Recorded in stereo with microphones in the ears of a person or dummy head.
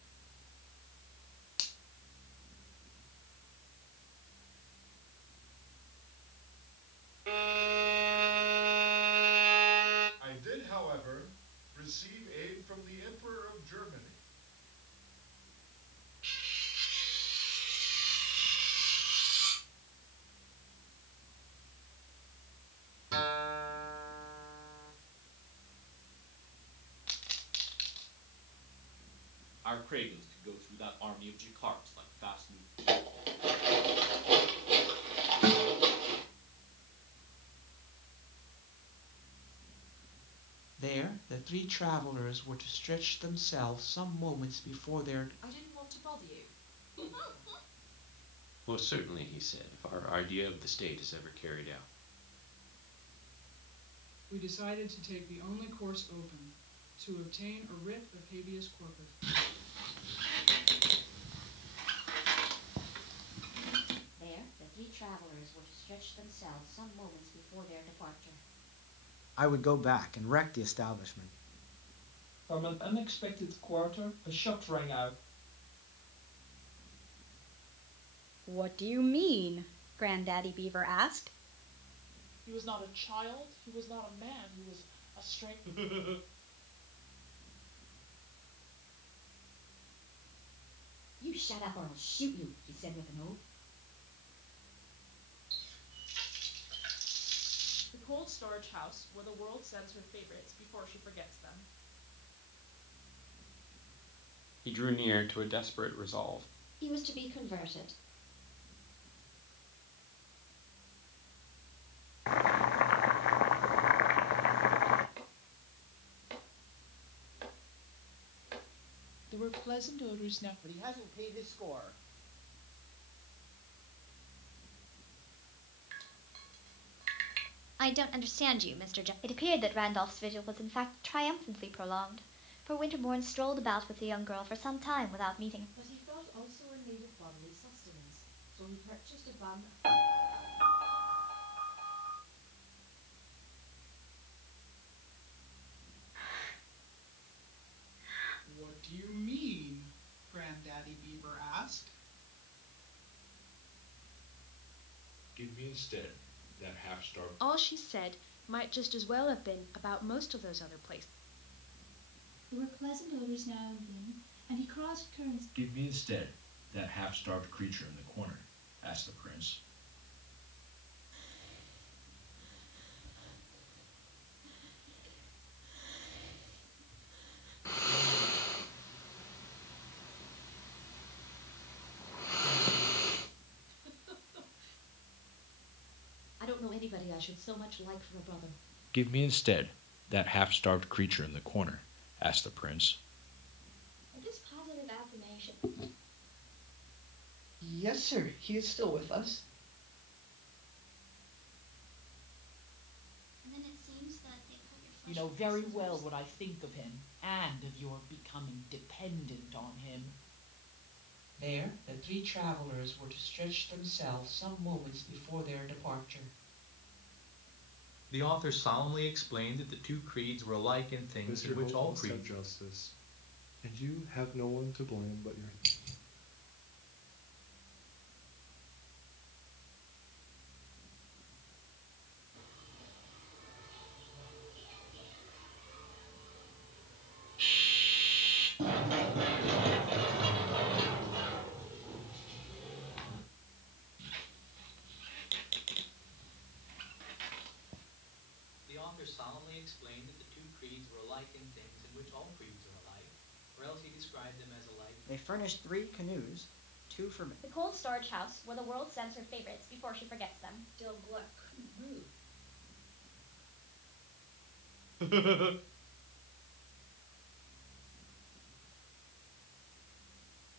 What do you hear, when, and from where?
1.6 s a finger snap: 65° left (ahead or behind), 1.3 m
7.3 s a violin: 40° right (ahead or behind), 0.7 m
10.2 s a man speaking: 75° right (ahead or behind), 5 m
16.2 s cutlery clinking: 45° right (ahead or behind), 5.5 m
23.1 s a guitar: 80° right, 4.5 m
27.1 s a pop: 5° left (ahead or behind), 2 m
29.6 s a man speaking: 50° right (ahead or behind), 2.5 m
32.8 s dishes clattering: 30° right (ahead or behind), 3.5 m
35.4 s a guitar: 60° right (ahead or behind), 3 m
40.8 s a woman speaking: 70° left (ahead or behind), 1.6 m
45.4 s a woman speaking: 65° left (ahead or behind), 2.5 m
47.0 s a giggle: 20° left (ahead or behind), 2 m
48.7 s a man speaking: 65° left (ahead or behind), 1.7 m
54.3 s a woman speaking: 40° right (ahead or behind), 6 m
59.2 s a squeak: 50° right (ahead or behind), 1.0 m
64.2 s a woman speaking: 40° left (ahead or behind), 3 m
69.4 s a man speaking: 60° left (ahead or behind), 0.8 m
72.5 s a woman speaking: 30° left (ahead or behind), 3 m
78.5 s a woman speaking: 15° right (ahead or behind), 0.8 m
82.5 s a woman speaking: 20° right (ahead or behind), 3 m
85.7 s laughter: 80° right, 2.5 m
91.2 s a woman speaking: 35° left (ahead or behind), 1.4 m
95.5 s a running tap: 65° right (ahead or behind), 2.5 m
97.9 s a woman speaking: 65° left (ahead or behind), 1.5 m
104.7 s a man speaking: 20° left (ahead or behind), 1.3 m
106.8 s a woman speaking: 30° left (ahead or behind), 2 m
112.3 s boiling: 50° left (ahead or behind), 0.5 m
115.2 s chopping: 30° right (ahead or behind), 1.6 m
119.3 s a woman speaking: 60° left (ahead or behind), 1.3 m
120.6 s a man speaking: 15° right (ahead or behind), 1.6 m
125.9 s dripping: 30° right (ahead or behind), 0.5 m
127.8 s a woman speaking: 70° right (ahead or behind), 1.0 m
129.2 s a woman speaking: centre (ahead or behind), 1.3 m
135.8 s a woman speaking: 80° right, 2.5 m
139.8 s a piano: 40° right (ahead or behind), 5 m
146.2 s breathing: 45° right (ahead or behind), 2 m
148.4 s a woman speaking: 40° right (ahead or behind), 5.5 m
155.4 s a man speaking: 55° left (ahead or behind), 4.5 m
157.4 s a woman speaking: 60° left (ahead or behind), 1.0 m
162.5 s a woman speaking: 80° right, 4.5 m
165.6 s a man speaking: 70° right (ahead or behind), 4.5 m
171.1 s whispering: 70° right (ahead or behind), 5 m
177.7 s snoring: 15° left (ahead or behind), 1.2 m
183.7 s a giggle: 70° right (ahead or behind), 5 m
186.4 s a woman speaking: 60° left (ahead or behind), 1.1 m
188.9 s a man speaking: 35° left (ahead or behind), 0.5 m
194.1 s a woman speaking: 40° right (ahead or behind), 5.5 m
195.6 s chewing: 20° left (ahead or behind), 0.5 m
197.6 s a man speaking: 30° right (ahead or behind), 2.5 m
203.4 s a woman speaking: 70° right (ahead or behind), 4.5 m
205.1 s a woman speaking: 30° left (ahead or behind), 1.5 m
211.4 s a woman speaking: 45° right (ahead or behind), 6 m
218.1 s a man speaking: 55° left (ahead or behind), 1.6 m
221.3 s a man speaking: 50° left (ahead or behind), 1.5 m
225.6 s scissors: 40° right (ahead or behind), 6 m
232.3 s a bell: 40° right (ahead or behind), 5.5 m
238.6 s running footsteps: 45° right (ahead or behind), 3.5 m; by 243.2 s 10° left (ahead or behind), 3 m
244.0 s a squeak: 30° right (ahead or behind), 0.9 m
248.7 s a man speaking: 70° left (ahead or behind), 4 m
255.1 s a man speaking: 55° left (ahead or behind), 1.3 m
257.4 s a woman speaking: 10° left (ahead or behind), 2.0 m
260.8 s a woman speaking: 45° right (ahead or behind), 6 m
265.0 s laughter: 70° right (ahead or behind), 1.7 m